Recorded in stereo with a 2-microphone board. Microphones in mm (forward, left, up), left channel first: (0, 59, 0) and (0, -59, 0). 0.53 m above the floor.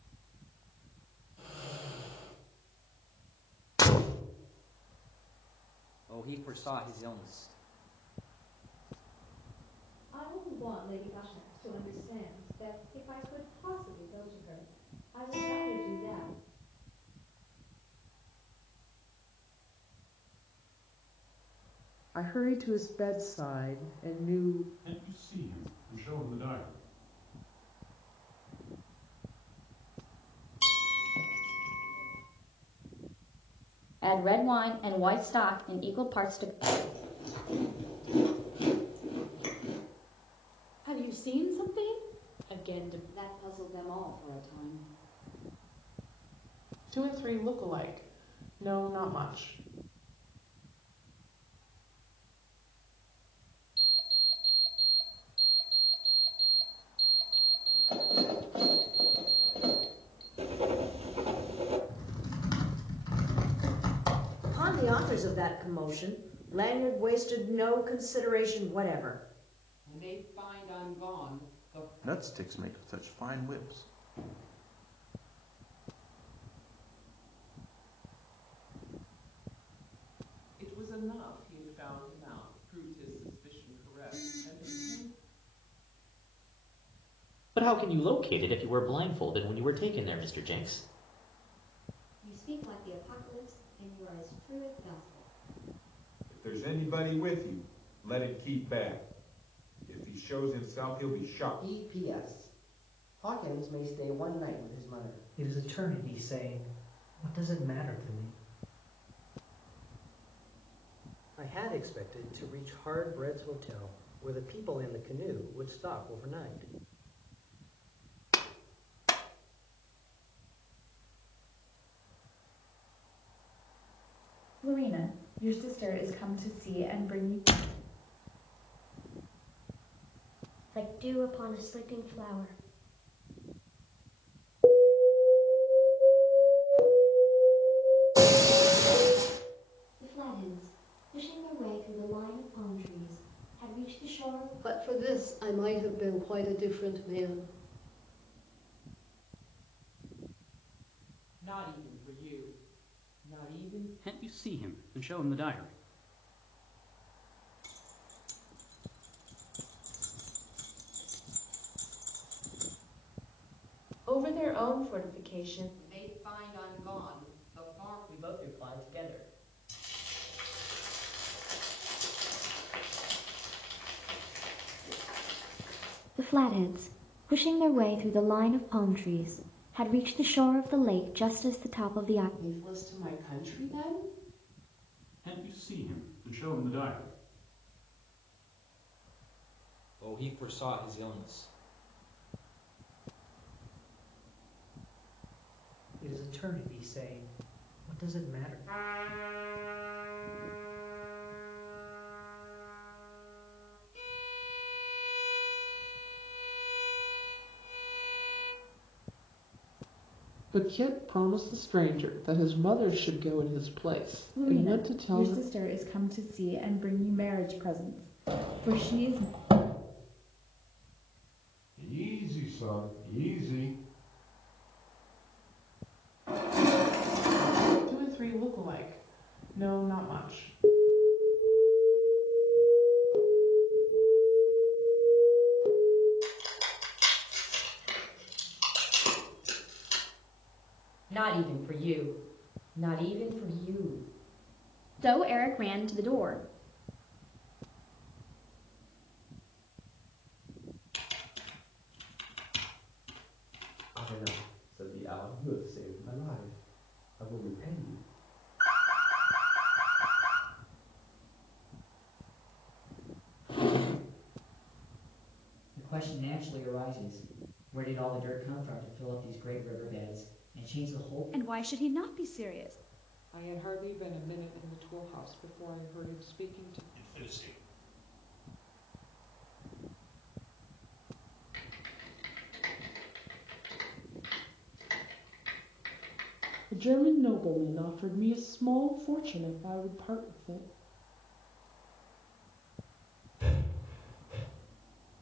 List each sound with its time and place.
1.4 s snoring: 65° left (ahead or behind), 6 m
3.8 s a gunshot: 30° left (ahead or behind), 0.7 m
6.1 s a man speaking: 30° left (ahead or behind), 1.0 m
10.1 s a woman speaking: 50° left (ahead or behind), 2 m
15.3 s a guitar: 75° left (ahead or behind), 4 m
22.1 s a woman speaking: 25° left (ahead or behind), 0.7 m
24.8 s a man speaking: 30° right (ahead or behind), 3.5 m
30.6 s a bell: 60° left (ahead or behind), 1.1 m
34.0 s a woman speaking: 40° left (ahead or behind), 0.9 m
36.6 s chewing: 45° left (ahead or behind), 3 m
40.9 s a woman speaking: 45° left (ahead or behind), 1.6 m
43.1 s a woman speaking: 40° left (ahead or behind), 1.5 m
46.9 s a woman speaking: 35° right (ahead or behind), 1.5 m
53.8 s an alarm clock: 45° right (ahead or behind), 1.6 m
60.4 s writing: 60° right (ahead or behind), 0.9 m
61.9 s typing on a keyboard: 35° left (ahead or behind), 2 m
64.4 s a woman speaking: 30° right (ahead or behind), 1.4 m
69.9 s a woman speaking: 75° left (ahead or behind), 3.5 m
72.0 s a man speaking: 30° right (ahead or behind), 0.9 m
74.2 s a squeak: 5° right (ahead or behind), 3 m
80.6 s a woman speaking: 10° right (ahead or behind), 3.5 m
84.1 s a phone buzzing: 30° left (ahead or behind), 1.4 m
87.6 s a man speaking: 45° left (ahead or behind), 1.2 m
92.2 s a woman speaking: 65° left (ahead or behind), 4 m
96.3 s a man speaking: 25° left (ahead or behind), 2 m
101.6 s a man speaking: 40° left (ahead or behind), 3 m
105.4 s a man speaking: 15° left (ahead or behind), 3 m
111.4 s a man speaking: 20° right (ahead or behind), 1.5 m
118.3 s a clap: 30° left (ahead or behind), 0.6 m
124.6 s a woman speaking: 15° left (ahead or behind), 2.5 m
127.5 s a door slam: 55° left (ahead or behind), 0.7 m
130.8 s a woman speaking: 10° right (ahead or behind), 2.5 m
134.6 s an alarm: centre (ahead or behind), 1.0 m
138.2 s breaking glass: 30° right (ahead or behind), 0.7 m
140.0 s a woman speaking: 65° left (ahead or behind), 5.5 m
144.6 s a woman speaking: 10° right (ahead or behind), 2 m
151.4 s a woman speaking: 60° left (ahead or behind), 3 m
154.1 s a man speaking: 5° right (ahead or behind), 0.7 m
157.6 s keys jangling: 30° right (ahead or behind), 0.9 m
164.1 s a woman speaking: 5° left (ahead or behind), 2.5 m
165.8 s a woman speaking: 5° left (ahead or behind), 6.5 m
168.1 s a man speaking: 25° right (ahead or behind), 2.5 m
169.7 s frying: 20° left (ahead or behind), 4.5 m
176.2 s a woman speaking: 15° right (ahead or behind), 0.7 m
182.4 s a woman speaking: 25° right (ahead or behind), 4.5 m
185.2 s a man speaking: 35° left (ahead or behind), 4.5 m
190.0 s a man speaking: 55° left (ahead or behind), 1.7 m
196.0 s a man speaking: 5° right (ahead or behind), 2 m
198.7 s a trumpet: 25° left (ahead or behind), 2.5 m
203.9 s a violin: 75° left (ahead or behind), 1.4 m
210.5 s a woman speaking: 45° right (ahead or behind), 1.0 m
214.4 s a woman speaking: 25° right (ahead or behind), 1.0 m
218.3 s a sliding door: 50° right (ahead or behind), 0.7 m
221.8 s a man speaking: 75° left (ahead or behind), 3 m
226.3 s crushing: 30° right (ahead or behind), 3 m
227.9 s a woman speaking: 25° right (ahead or behind), 3 m
230.6 s an alarm: 45° right (ahead or behind), 1.2 m
236.2 s a crack: 85° left, 4 m
241.1 s a woman speaking: 5° left (ahead or behind), 3 m
245.0 s a woman speaking: 5° right (ahead or behind), 0.8 m
250.9 s typing on a keyboard: 55° left (ahead or behind), 1.6 m
253.9 s a man speaking: 20° left (ahead or behind), 2 m
258.6 s an alarm: 25° left (ahead or behind), 1.4 m
263.5 s a drawer: 45° left (ahead or behind), 0.7 m
265.8 s a man speaking: 60° left (ahead or behind), 6 m
271.3 s a woman speaking: 5° left (ahead or behind), 0.7 m
273.3 s a woman speaking: 50° left (ahead or behind), 1.1 m
276.9 s a man speaking: 70° left (ahead or behind), 4 m
281.5 s typing on a keyboard: 40° left (ahead or behind), 3 m
286.7 s a woman speaking: 40° right (ahead or behind), 0.9 m
293.4 s breathing: 15° right (ahead or behind), 1.8 m